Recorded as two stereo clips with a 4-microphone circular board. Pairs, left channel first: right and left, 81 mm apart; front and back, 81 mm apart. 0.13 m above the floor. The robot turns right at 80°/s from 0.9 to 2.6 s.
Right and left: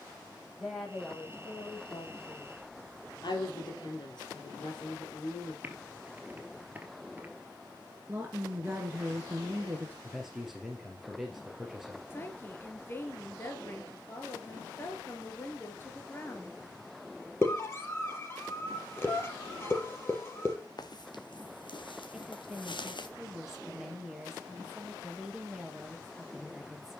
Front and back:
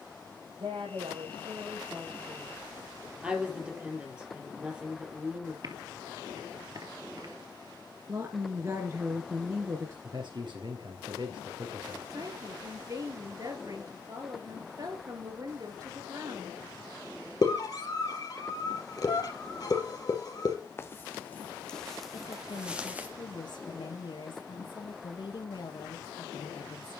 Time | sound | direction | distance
0.6 | a woman speaking | 175° left | 4.5 m
3.2 | a woman speaking | 105° right | 3.5 m
5.6 | typing on a keyboard | 150° left | 2 m
8.1 | a woman speaking | 145° left | 2 m
10.0 | a man speaking | 175° left | 2.5 m
12.1 | a woman speaking | 150° right | 3 m
17.4 | a scream | 35° right | 4 m
20.8 | footsteps | 60° right | 1.9 m
22.1 | a woman speaking | 5° left | 3.5 m